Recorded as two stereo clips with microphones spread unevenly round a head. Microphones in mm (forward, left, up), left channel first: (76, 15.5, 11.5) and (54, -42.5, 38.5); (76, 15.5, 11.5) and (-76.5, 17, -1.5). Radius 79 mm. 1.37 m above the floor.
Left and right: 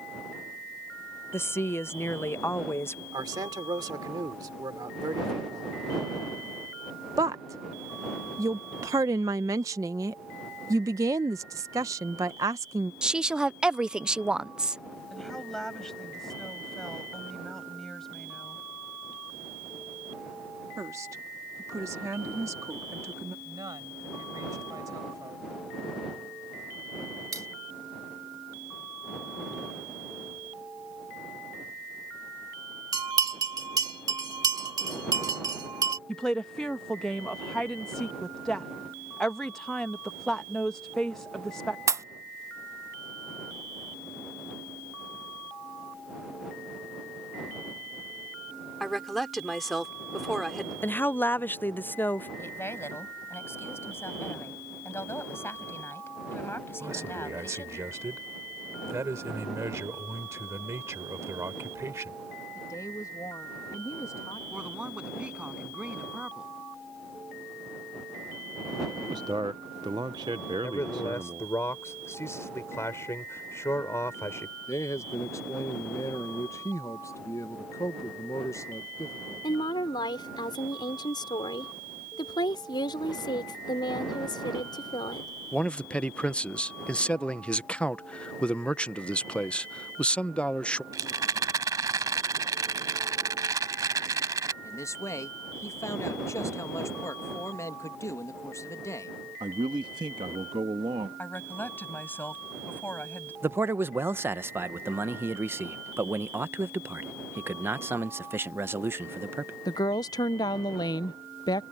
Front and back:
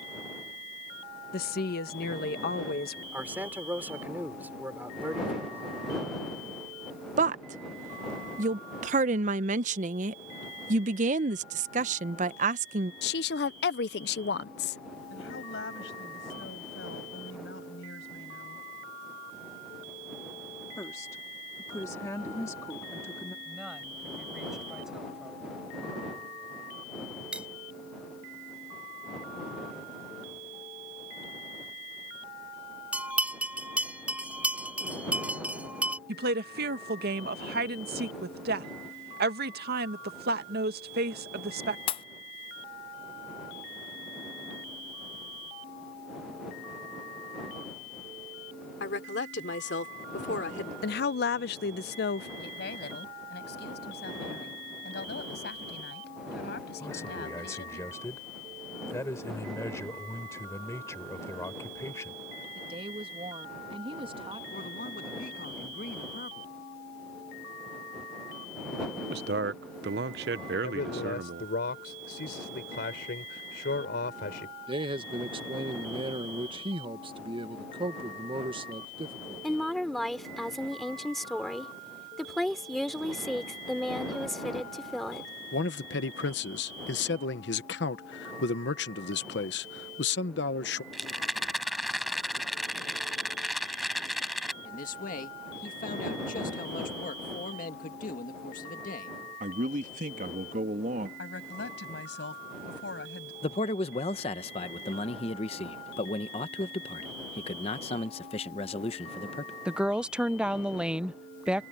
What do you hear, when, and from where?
1.3 s a woman speaking: 25° left
3.1 s a man speaking: 100° right
7.2 s a woman speaking: 135° right
13.0 s a woman speaking: 25° right
15.1 s a woman speaking: 20° right
20.8 s a woman speaking: 75° right
23.4 s a woman speaking: 95° right
27.3 s cutlery clinking: 95° right
32.9 s a bell: 100° right
36.1 s a woman speaking: 155° left
41.9 s a pop: 60° right
48.8 s a woman speaking: 25° right
50.8 s a woman speaking: straight ahead
52.4 s a woman speaking: 15° left
56.8 s a man speaking: 75° right
62.5 s a woman speaking: 125° left
64.5 s a man speaking: 40° right
69.0 s a man speaking: 150° right
70.6 s a man speaking: 20° left
74.7 s a man speaking: 120° left
79.4 s a woman speaking: 85° left
85.5 s a man speaking: 5° left
90.9 s a rattle: 90° right
94.6 s a man speaking: 35° left
99.4 s a man speaking: 135° right
101.2 s a woman speaking: 5° left
103.4 s a man speaking: 55° right
109.7 s a woman speaking: 95° left